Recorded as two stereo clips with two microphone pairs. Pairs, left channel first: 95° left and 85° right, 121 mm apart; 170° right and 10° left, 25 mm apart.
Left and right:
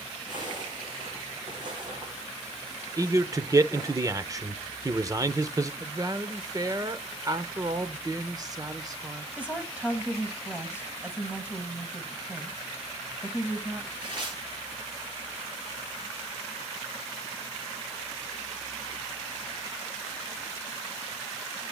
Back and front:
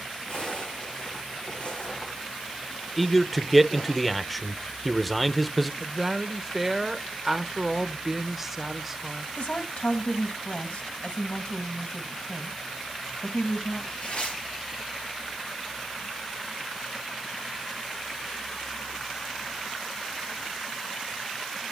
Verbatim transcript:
Eager to get into the action, he resigned his position. Vanity Fair, after all, been satisfied. His heart tugged at his breast as he mentally measured the print, but he was not.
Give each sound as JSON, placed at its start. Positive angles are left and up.
{"t": 0.3, "sound": "a zipper", "azimuth_deg": -140, "distance_m": 7.5}
{"t": 3.0, "sound": "a man speaking", "azimuth_deg": -95, "distance_m": 0.8}
{"t": 5.8, "sound": "a woman speaking", "azimuth_deg": -70, "distance_m": 1.1}
{"t": 9.4, "sound": "a woman speaking", "azimuth_deg": -165, "distance_m": 2.5}
{"t": 14.0, "sound": "tearing paper", "azimuth_deg": -140, "distance_m": 8.5}